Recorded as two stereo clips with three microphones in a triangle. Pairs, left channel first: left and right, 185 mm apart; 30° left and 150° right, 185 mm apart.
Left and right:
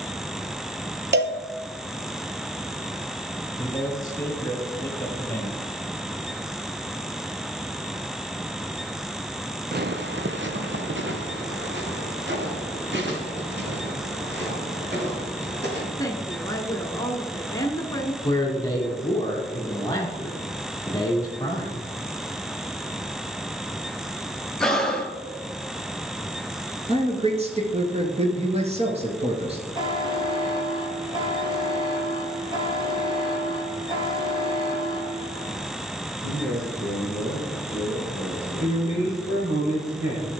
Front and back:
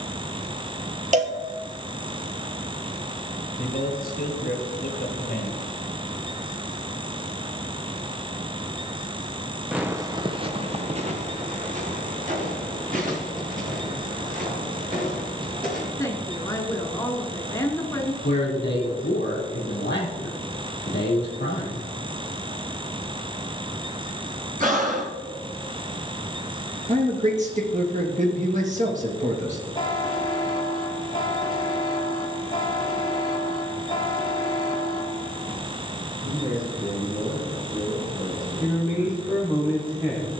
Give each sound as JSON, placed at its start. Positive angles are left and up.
{"t": 1.1, "sound": "a cowbell", "azimuth_deg": -105, "distance_m": 0.9}
{"t": 3.6, "sound": "a man speaking", "azimuth_deg": 25, "distance_m": 2.5}
{"t": 9.7, "sound": "footsteps", "azimuth_deg": -65, "distance_m": 0.7}
{"t": 16.0, "sound": "a woman speaking", "azimuth_deg": 70, "distance_m": 1.1}
{"t": 18.2, "sound": "a man speaking", "azimuth_deg": 25, "distance_m": 3.0}
{"t": 24.6, "sound": "breathing", "azimuth_deg": 175, "distance_m": 0.9}
{"t": 26.9, "sound": "a man speaking", "azimuth_deg": -130, "distance_m": 1.7}
{"t": 29.8, "sound": "a buzzer", "azimuth_deg": -35, "distance_m": 2.5}
{"t": 36.2, "sound": "a man speaking", "azimuth_deg": -85, "distance_m": 2.5}
{"t": 38.6, "sound": "a man speaking", "azimuth_deg": -70, "distance_m": 3.5}